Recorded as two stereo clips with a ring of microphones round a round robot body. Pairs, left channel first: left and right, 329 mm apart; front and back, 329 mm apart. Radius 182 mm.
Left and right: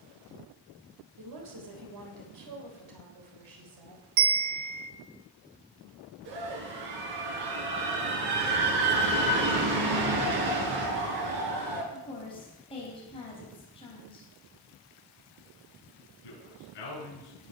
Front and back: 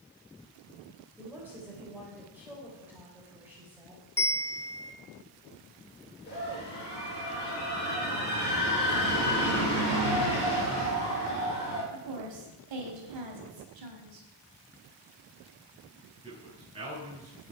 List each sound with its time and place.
1.2 s a woman speaking: 95° right, 3.5 m
4.2 s a bell: 80° right, 1.0 m
6.2 s a scream: 65° right, 9.5 m
11.9 s a woman speaking: 165° left, 4 m
16.2 s a man speaking: 110° left, 8.5 m